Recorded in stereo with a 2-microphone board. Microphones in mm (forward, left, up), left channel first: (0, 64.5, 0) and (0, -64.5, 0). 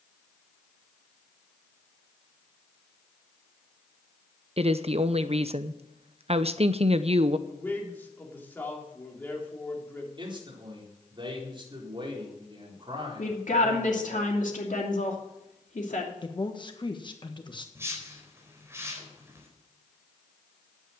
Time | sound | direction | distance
4.6 | a woman speaking | 55° right (ahead or behind) | 0.7 m
7.5 | a man speaking | 15° left (ahead or behind) | 3 m
10.2 | a man speaking | 40° right (ahead or behind) | 4 m
13.2 | a woman speaking | 90° left | 2.5 m
16.2 | a woman speaking | 35° left (ahead or behind) | 1.5 m
17.8 | a whoosh | 20° right (ahead or behind) | 4 m